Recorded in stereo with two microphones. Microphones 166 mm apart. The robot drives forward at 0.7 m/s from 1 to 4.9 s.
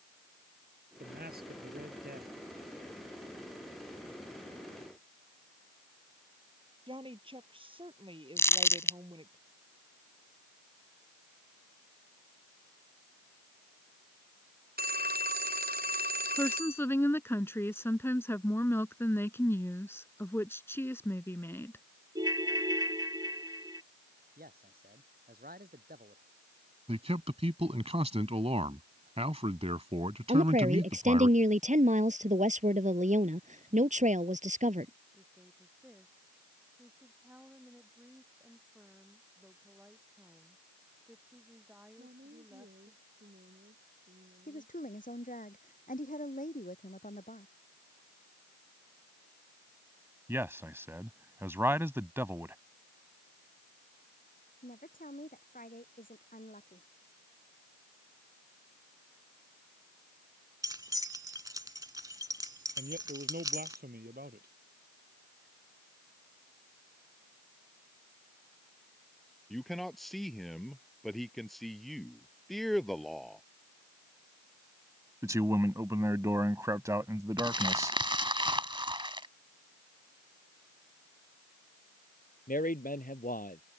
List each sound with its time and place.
1.0 s a man speaking: 70° right (ahead or behind); by 2.3 s 65° right (ahead or behind)
6.9 s a woman speaking: 30° right (ahead or behind)
8.4 s crumpling: 15° left (ahead or behind)
14.8 s a phone ringing: 70° right (ahead or behind)
16.4 s a woman speaking: 15° left (ahead or behind)
22.1 s a ringtone: 25° right (ahead or behind)
24.4 s a man speaking: 65° right (ahead or behind)
26.9 s a man speaking: 35° right (ahead or behind)
30.3 s a woman speaking: 45° right (ahead or behind)
35.1 s a woman speaking: 10° right (ahead or behind)
42.0 s a woman speaking: 85° right
44.5 s a woman speaking: 50° left (ahead or behind)
50.3 s a man speaking: 15° right (ahead or behind)
54.6 s a woman speaking: 55° left (ahead or behind)
60.6 s keys jangling: 20° right (ahead or behind)
62.8 s a man speaking: 70° right (ahead or behind)
69.5 s a man speaking: centre (ahead or behind)
75.2 s a man speaking: 20° right (ahead or behind)
77.4 s crumpling: 30° right (ahead or behind)
82.5 s a man speaking: 55° left (ahead or behind)